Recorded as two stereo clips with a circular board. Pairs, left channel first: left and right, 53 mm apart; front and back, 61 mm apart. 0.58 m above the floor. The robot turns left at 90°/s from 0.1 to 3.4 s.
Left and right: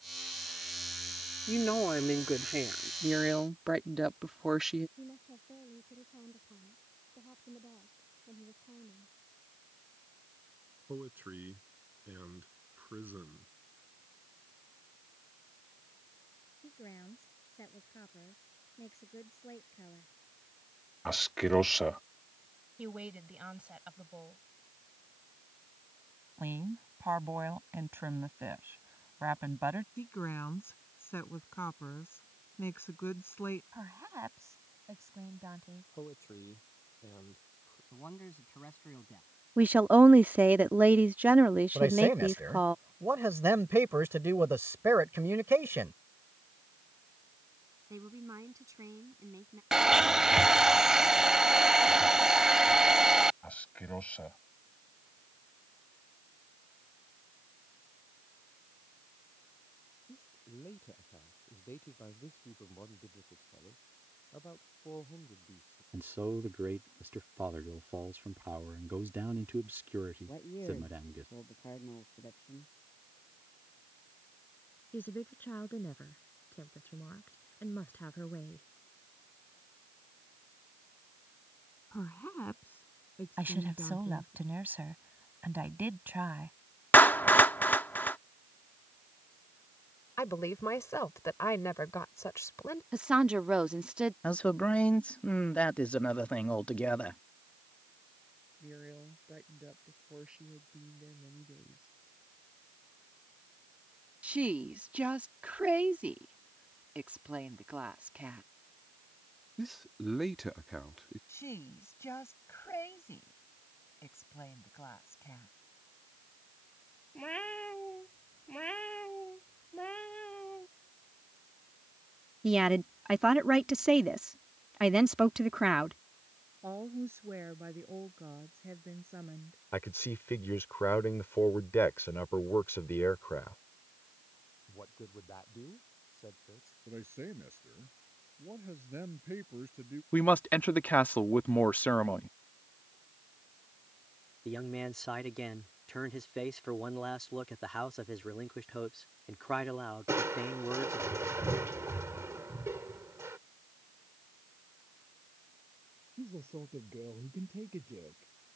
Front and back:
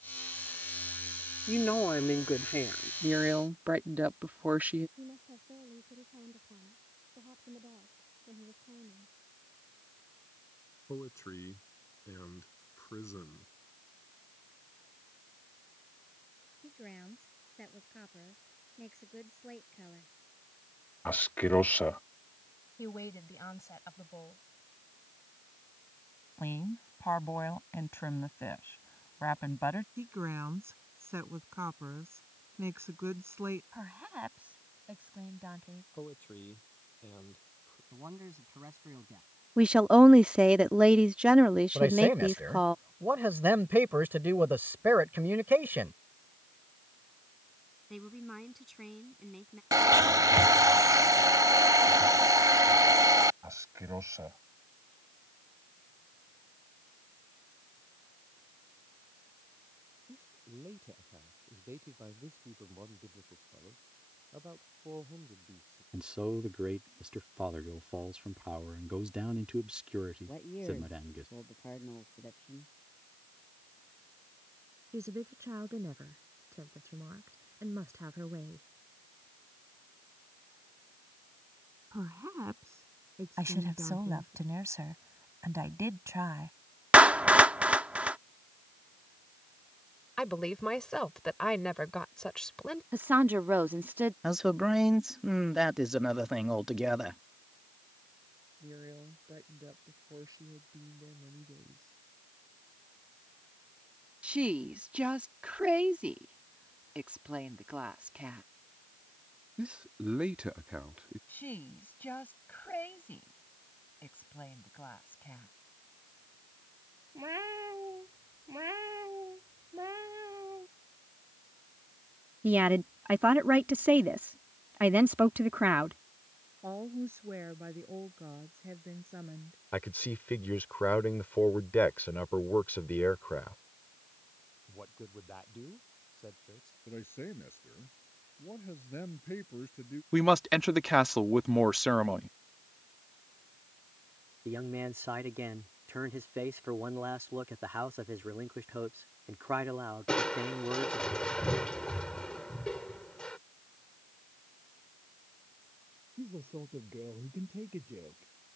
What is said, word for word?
You know I'm in good hands. Muriel brightened up before she... He must have fairly put his hand upon it, perhaps in the dark, when he was climbing. Poetry and prison. This ground, set with copper, makes a good slate color. Asquerosa. He waited the onset of the bowl. Clean, parboil, and trim the fish. Wrap in buttered heat grounds, set with coppers, makes a good slate. Perhaps, exclaimed Dante. Poetry and pr- the wonders of terrestrial depth. We shall only say that ladies generally should what make say, these calls. What has them papers to do with a spirit communication? They will be mine to train and make... Ma- Asquerosa. This later attack is dated by this group of modern biblical scholars about four hundred B C. And so the great Mister Fothergill falls from power and goes down into obscurity, what year said Madame Gis. Told the Cardinal's prediction. He's a bigger child than ever, Temperance remarked, and must have her way. Perhaps, I should have Dante. So loved to nurse her, and I did try. I believe myself that I never got such splendid... Cassandra rose and stood... As for brains, mm, that is another thing altogether. Muriel brightened up before she had been there many days. She's just crazy, explained the glass cat. This later account is... She's just crazy, explained the glass cat. Meow, meow, meow. He added, I thought it right to say this. I then spoke to the crowd. All who swear by the old gods have been summoned. I could see figures crowding the forward decks and upper works of the aircraft. What good would that do? Said Fritz. But I say, mister, what has them papers to do? We must enter the castle with more ceremony. The young man sighed again, turned his face for one last look at the house of his relinquished hopes, and cried aloud profane words of... She's the sort of girl who can take a joke.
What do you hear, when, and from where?
1.5 s a woman speaking: 75° left; by 2.9 s 55° right
3.0 s a woman speaking: 130° right; by 4.9 s 165° right
5.0 s a woman speaking: 170° left
10.9 s a man speaking: 35° right
16.6 s a woman speaking: 85° left
21.1 s a man speaking: straight ahead
22.8 s a woman speaking: 25° right
26.4 s a woman speaking: 45° right
30.0 s a woman speaking: 135° left
33.7 s a woman speaking: 115° right
35.9 s a man speaking: 65° left
37.9 s a man speaking: 145° left
39.6 s a woman speaking: 120° right
41.8 s a man speaking: 125° right
47.9 s a woman speaking: 90° right
49.7 s a blender: 170° right
53.4 s a man speaking: 155° left
60.1 s a man speaking: 135° left
65.9 s a man speaking: 115° right
70.3 s a man speaking: 65° left
74.9 s a woman speaking: 145° left
81.9 s a woman speaking: 140° left
83.4 s a woman speaking: 145° right
86.9 s a clap: 125° left
90.2 s a woman speaking: 80° left
92.9 s a woman speaking: 150° right
94.2 s a man speaking: 110° left
98.6 s a woman speaking: 165° right
104.2 s a woman speaking: 130° right
109.6 s a man speaking: 175° right
111.3 s a woman speaking: 60° left
117.2 s a cat meowing: 160° left
122.4 s a woman speaking: 160° right
126.6 s a woman speaking: 130° right
129.7 s a man speaking: 55° left
134.7 s a man speaking: 80° left
136.9 s a man speaking: 50° right
140.1 s a man speaking: 100° left
144.4 s a man speaking: 170° left
150.1 s crushing: 70° right
156.2 s a man speaking: 125° right